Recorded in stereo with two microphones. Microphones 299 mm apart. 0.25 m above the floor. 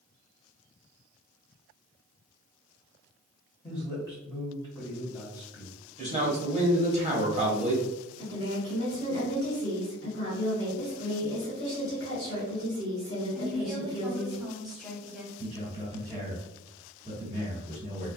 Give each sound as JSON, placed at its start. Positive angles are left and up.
{"t": 3.6, "sound": "a man speaking", "side_deg": 15, "distance_m": 1.1}
{"t": 6.0, "sound": "a man speaking", "side_deg": -20, "distance_m": 1.0}
{"t": 8.2, "sound": "a woman speaking", "side_deg": 45, "distance_m": 1.4}
{"t": 13.3, "sound": "a woman speaking", "side_deg": 0, "distance_m": 1.1}
{"t": 15.4, "sound": "a man speaking", "side_deg": -20, "distance_m": 1.6}